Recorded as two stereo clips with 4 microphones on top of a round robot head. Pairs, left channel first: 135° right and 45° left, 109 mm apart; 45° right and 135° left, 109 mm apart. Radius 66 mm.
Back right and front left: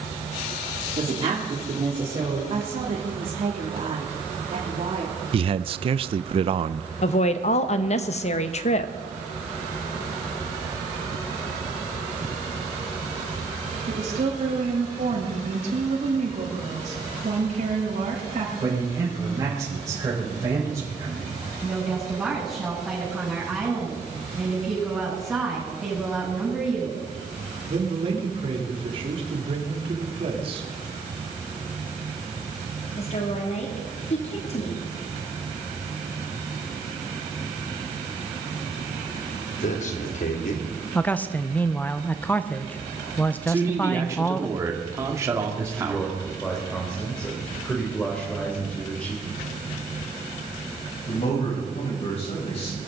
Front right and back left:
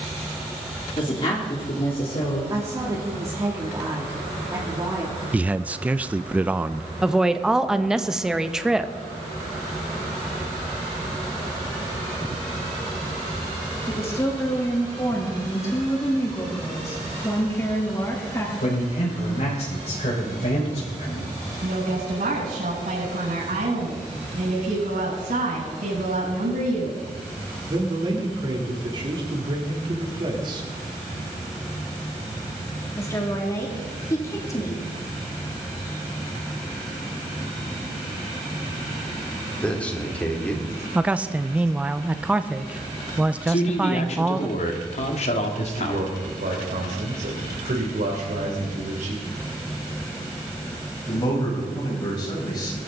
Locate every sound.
1.0 s a woman speaking: straight ahead, 3 m; by 2.4 s 5° right, 4 m
2.5 s a woman speaking: 75° left, 2.5 m
5.3 s a man speaking: 60° left, 0.6 m
7.0 s a woman speaking: 140° right, 1.0 m
13.9 s a woman speaking: 20° left, 6.5 m
18.6 s a man speaking: 15° right, 5 m
21.6 s a woman speaking: 130° left, 7 m
27.7 s a man speaking: 85° left, 3 m
33.0 s a woman speaking: 110° right, 2.5 m
39.6 s a man speaking: 125° right, 2.5 m
41.0 s a man speaking: 175° right, 0.8 m
43.5 s a man speaking: 20° right, 1.9 m
45.6 s a man speaking: 145° left, 3.5 m
51.1 s a man speaking: 100° right, 7 m